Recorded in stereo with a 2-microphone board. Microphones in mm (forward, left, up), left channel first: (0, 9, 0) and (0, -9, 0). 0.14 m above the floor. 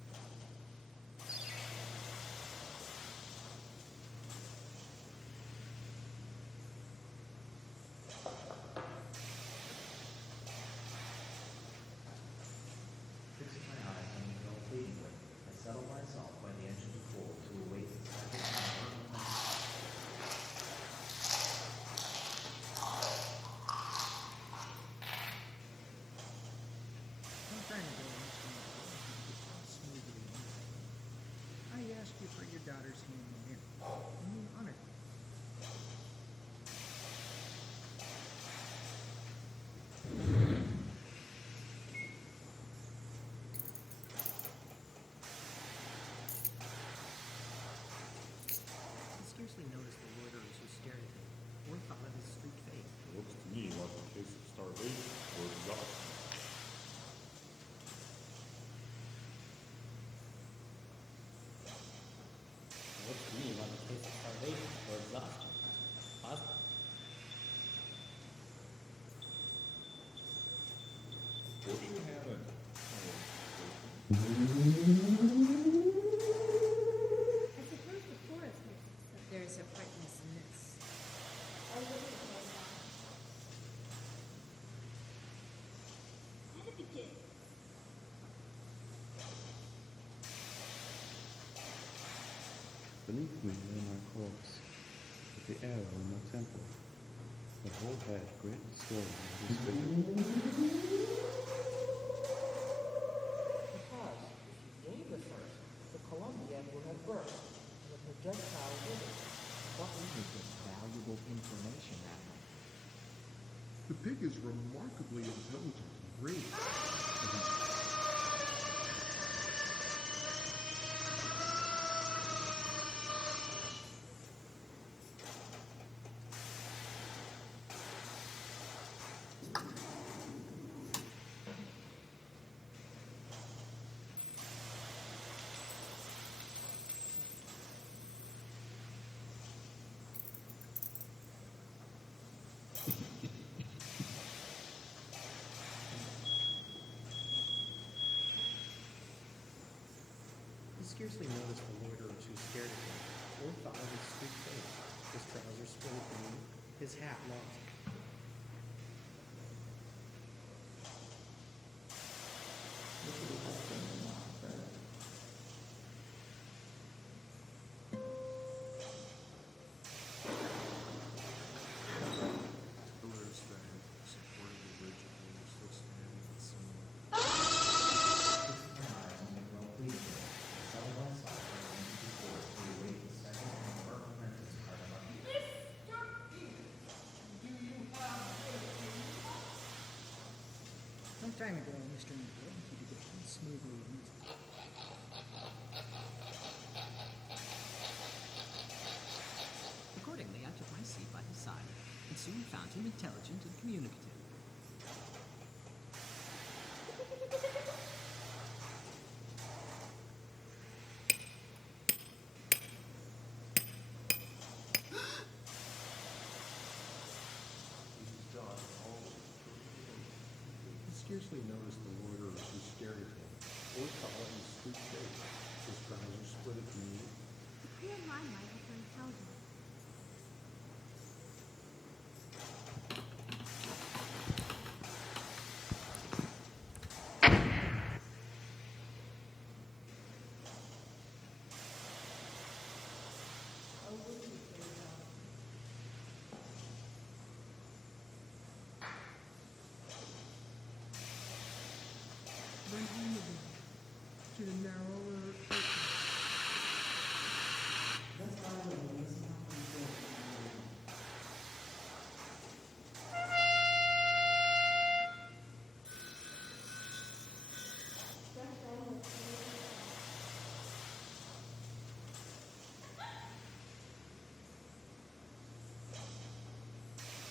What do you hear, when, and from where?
1.3 s a ringtone: 70° right (ahead or behind), 2.5 m
8.3 s knocking: 75° right (ahead or behind), 4.5 m
13.4 s a man speaking: 45° right (ahead or behind), 9 m
18.3 s chewing: centre (ahead or behind), 6 m
24.8 s a dropped coin: 15° left (ahead or behind), 5 m
27.5 s a man speaking: 35° left (ahead or behind), 1.6 m
33.8 s breathing: 5° left (ahead or behind), 4.5 m
40.0 s a whoosh: 35° right (ahead or behind), 0.8 m
41.9 s a microwave: 45° left (ahead or behind), 3 m
43.5 s keys jangling: 15° right (ahead or behind), 1.6 m
49.2 s a man speaking: 15° left (ahead or behind), 1.4 m
53.0 s a man speaking: 5° left (ahead or behind), 3.5 m
56.3 s a finger snap: 75° right (ahead or behind), 4 m
63.0 s a man speaking: 15° left (ahead or behind), 3.5 m
65.4 s a fire alarm: 50° right (ahead or behind), 4.5 m
71.5 s a man speaking: 10° right (ahead or behind), 4 m
74.1 s a whoosh: 25° left (ahead or behind), 0.9 m
77.6 s a woman speaking: 40° left (ahead or behind), 2.5 m
79.3 s a woman speaking: 25° right (ahead or behind), 2.5 m
81.7 s a woman speaking: 65° right (ahead or behind), 8 m
86.5 s a woman speaking: 50° left (ahead or behind), 5 m
93.1 s a man speaking: 60° left (ahead or behind), 2.5 m
99.5 s a whoosh: 65° right (ahead or behind), 4 m
103.7 s a woman speaking: 5° right (ahead or behind), 6 m
110.0 s a man speaking: 50° left (ahead or behind), 2.5 m
113.9 s a man speaking: 50° right (ahead or behind), 1.7 m
116.5 s a scream: 60° left (ahead or behind), 7 m
129.4 s a pop: 25° left (ahead or behind), 1.3 m
131.5 s a snare drum: 65° right (ahead or behind), 9.5 m
134.2 s a dropped coin: 80° right, 9.5 m
140.1 s keys jangling: centre (ahead or behind), 1.2 m
142.9 s a cough: 65° left (ahead or behind), 3.5 m
145.9 s a fire alarm: 30° right (ahead or behind), 8 m
150.8 s a man speaking: 10° left (ahead or behind), 3 m
157.7 s a splash: 85° right, 5.5 m
163.0 s a woman speaking: 10° right (ahead or behind), 7 m
167.9 s a guitar: 25° left (ahead or behind), 0.9 m
170.2 s a sliding door: 40° right (ahead or behind), 3 m
173.0 s a man speaking: 15° left (ahead or behind), 1.5 m
177.1 s a scream: 5° left (ahead or behind), 5 m
178.5 s a man speaking: 5° left (ahead or behind), 9 m
185.1 s a shout: 20° right (ahead or behind), 4.5 m
191.2 s a man speaking: 5° left (ahead or behind), 2.5 m
194.2 s an alarm clock: 75° right (ahead or behind), 3 m
200.0 s a man speaking: 20° left (ahead or behind), 1.0 m
206.9 s laughter: 65° left (ahead or behind), 3 m
211.1 s hammering: 10° right (ahead or behind), 1.0 m
214.9 s a gasp: centre (ahead or behind), 0.7 m
217.9 s a man speaking: 15° right (ahead or behind), 5.5 m
220.9 s a man speaking: 15° right (ahead or behind), 3.5 m
227.6 s a woman speaking: 25° right (ahead or behind), 1.2 m
232.7 s a squeak: 10° left (ahead or behind), 0.9 m
237.2 s an explosion: 55° right (ahead or behind), 0.6 m
243.8 s a woman speaking: 75° right (ahead or behind), 7 m
246.3 s a bird: 20° right (ahead or behind), 10 m
248.8 s a clap: 65° right (ahead or behind), 5.5 m
252.7 s a woman speaking: 40° left (ahead or behind), 1.8 m
255.5 s a hiss: 5° left (ahead or behind), 1.9 m
258.1 s a man speaking: 15° right (ahead or behind), 9.5 m
263.1 s a trumpet: 60° right (ahead or behind), 1.3 m
265.8 s sawing: 50° left (ahead or behind), 1.4 m
268.3 s a woman speaking: 20° right (ahead or behind), 9.5 m
272.8 s a giggle: 25° right (ahead or behind), 7 m